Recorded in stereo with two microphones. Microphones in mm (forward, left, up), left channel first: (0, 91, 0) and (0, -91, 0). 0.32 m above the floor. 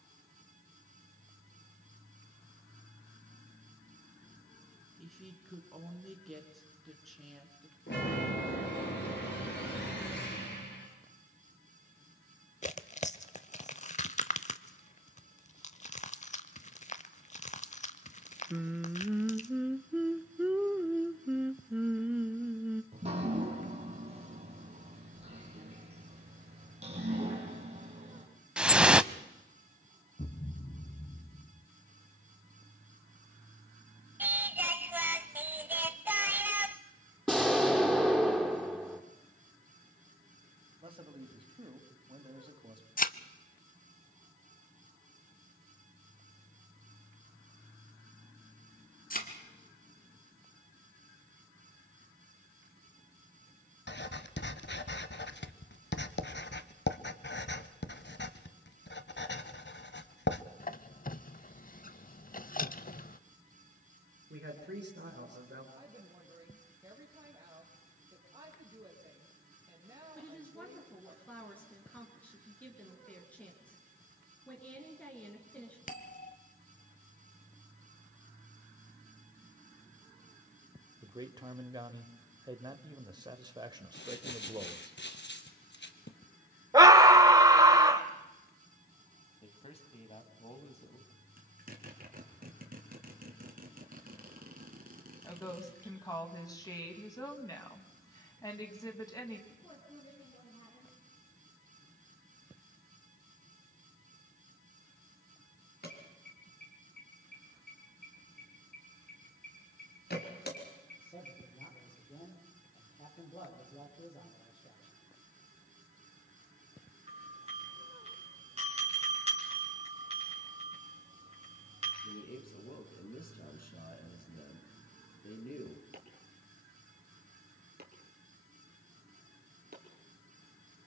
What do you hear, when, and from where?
5.0 s a woman speaking: centre (ahead or behind), 3.5 m
7.9 s a chime: 70° left (ahead or behind), 5 m
12.6 s tearing paper: 40° left (ahead or behind), 0.7 m
18.5 s singing: 5° right (ahead or behind), 0.5 m
22.9 s dripping: 35° right (ahead or behind), 4.5 m
28.6 s dripping: 5° right (ahead or behind), 0.5 m
30.2 s a thud: 40° left (ahead or behind), 1.0 m
34.2 s singing: 10° right (ahead or behind), 0.7 m
37.3 s an explosion: 5° left (ahead or behind), 2.5 m
40.8 s a man speaking: 30° right (ahead or behind), 2 m
43.0 s a thud: 50° left (ahead or behind), 0.6 m
49.1 s a thud: 50° left (ahead or behind), 2.0 m
53.9 s writing: 75° left (ahead or behind), 0.9 m
60.6 s a squeak: 50° left (ahead or behind), 0.5 m
64.3 s a man speaking: 75° right (ahead or behind), 3.5 m
65.8 s a woman speaking: 15° right (ahead or behind), 7 m
70.2 s a woman speaking: 10° left (ahead or behind), 4.5 m
75.9 s a bell: 45° left (ahead or behind), 1.6 m
81.0 s a man speaking: 25° right (ahead or behind), 1.1 m
83.9 s crumpling: 80° left, 1.3 m
86.7 s a scream: 20° right (ahead or behind), 1.4 m
89.4 s a man speaking: 35° left (ahead or behind), 2.5 m
91.4 s a zipper: 50° right (ahead or behind), 3 m
95.2 s a woman speaking: 20° left (ahead or behind), 2.5 m
99.5 s a woman speaking: 30° left (ahead or behind), 5 m
105.8 s an alarm: 65° left (ahead or behind), 3 m
111.0 s a man speaking: 30° left (ahead or behind), 6.5 m
117.1 s a doorbell: 35° right (ahead or behind), 5 m
122.0 s a man speaking: 55° left (ahead or behind), 3.5 m
125.9 s chopping: 55° right (ahead or behind), 3.5 m